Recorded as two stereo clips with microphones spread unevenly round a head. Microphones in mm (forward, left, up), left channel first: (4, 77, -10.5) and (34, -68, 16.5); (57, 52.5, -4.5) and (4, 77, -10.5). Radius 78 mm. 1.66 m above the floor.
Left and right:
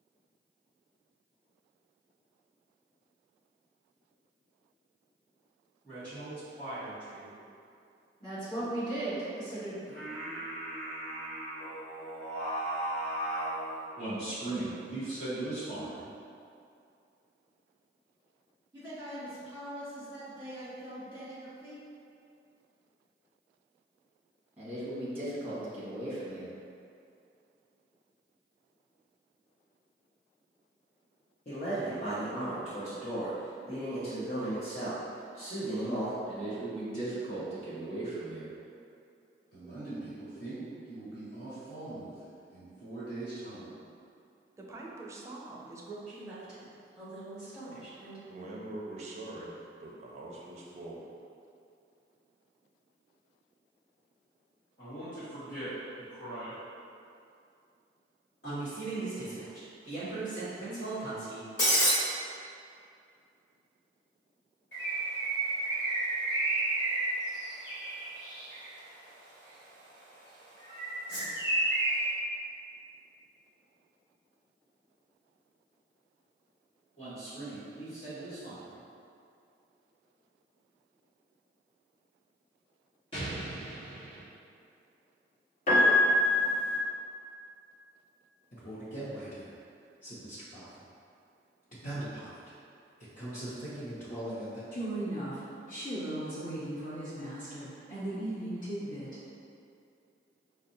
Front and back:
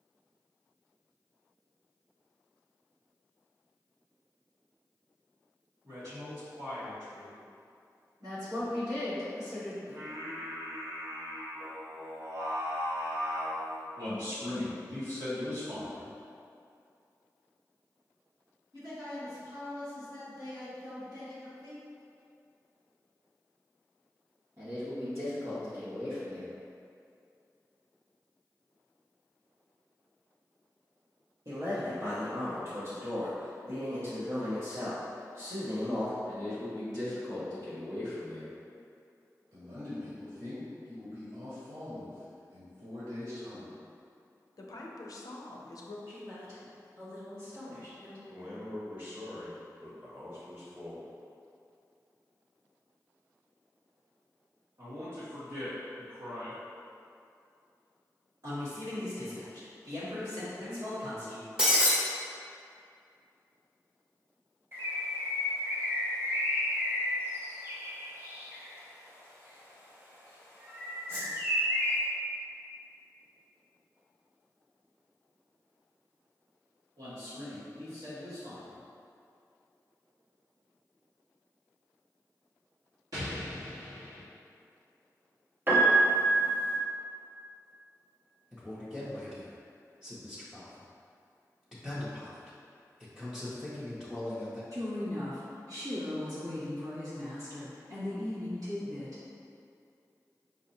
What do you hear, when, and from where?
5.8 s a man speaking: 175° right, 1.9 m
8.2 s a woman speaking: 165° left, 1.8 m
9.9 s singing: 140° left, 0.7 m
14.0 s a man speaking: 160° left, 1.9 m
18.7 s a man speaking: 155° right, 1.4 m
24.6 s a man speaking: 150° right, 1.1 m
31.4 s a man speaking: 145° left, 0.9 m
36.2 s a man speaking: 160° left, 1.9 m
39.5 s a man speaking: 155° left, 1.6 m
44.6 s a woman speaking: 5° right, 0.5 m
46.1 s a woman speaking: 165° right, 1.4 m
48.3 s a man speaking: 130° right, 0.5 m
54.8 s a man speaking: 140° left, 0.9 m
58.4 s a man speaking: 150° left, 1.3 m
61.6 s breaking glass: 75° left, 1.1 m
64.7 s a bird: 105° left, 1.2 m
71.1 s a whoosh: 135° left, 1.7 m
77.0 s a man speaking: 155° left, 1.6 m
83.1 s an explosion: 160° left, 1.1 m
85.7 s a piano: 125° left, 0.9 m
88.5 s a man speaking: 65° left, 0.7 m
94.7 s a woman speaking: 145° left, 1.9 m